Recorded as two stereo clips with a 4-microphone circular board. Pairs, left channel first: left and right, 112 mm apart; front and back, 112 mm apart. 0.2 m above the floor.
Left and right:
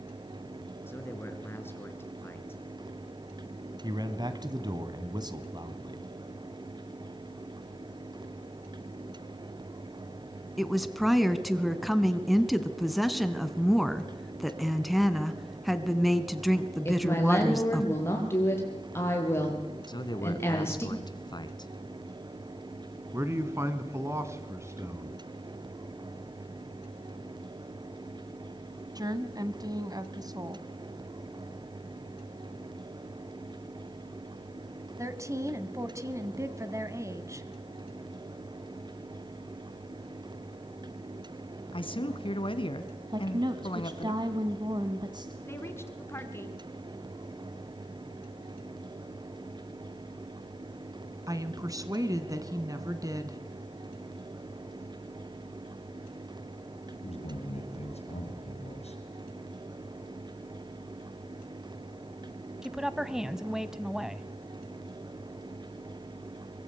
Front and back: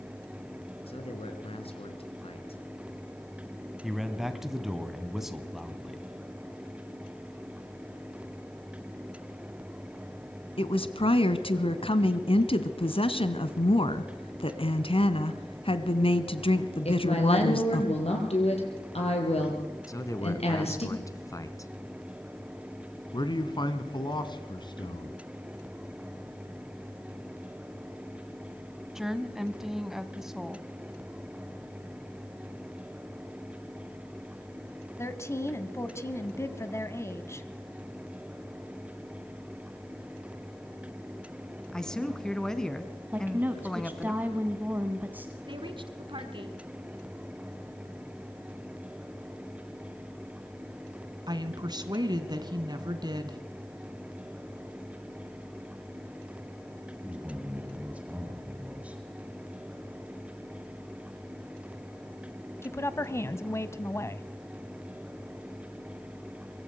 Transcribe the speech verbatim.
So they were at last brought to light. He ran back to the door and whistled loudly. It was prior to her coming into the possession of Moore that Aunt Hannah had been made to drink the bitter waters of... If my landlord will not do it, I will. So they were at last brought to fight. Where do you find the Philosopher's Stone? Turn emptying of the soul. Thirteen and fourteen and big for their age. I soon cleared away the earth. Like and notes which up die the... when born, but... They reached the park gate. I am persuaded that he never did. She put up her hands and waved him away.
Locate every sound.
0.9 s a man speaking: 25° left, 3.5 m
3.8 s a man speaking: 95° right, 1.9 m
10.6 s a woman speaking: straight ahead, 1.7 m
16.9 s a woman speaking: 25° left, 6.5 m
19.9 s a man speaking: 55° left, 1.8 m
23.1 s a man speaking: 30° right, 2.5 m
28.9 s a woman speaking: 95° right, 1.4 m
35.0 s a woman speaking: 50° right, 1.5 m
41.7 s a man speaking: 85° left, 1.9 m
43.1 s a woman speaking: 110° right, 1.3 m
45.4 s a woman speaking: 150° left, 2.5 m
51.3 s a woman speaking: 140° right, 2 m
57.0 s a man speaking: 100° left, 4.5 m
62.6 s a woman speaking: 10° right, 1.0 m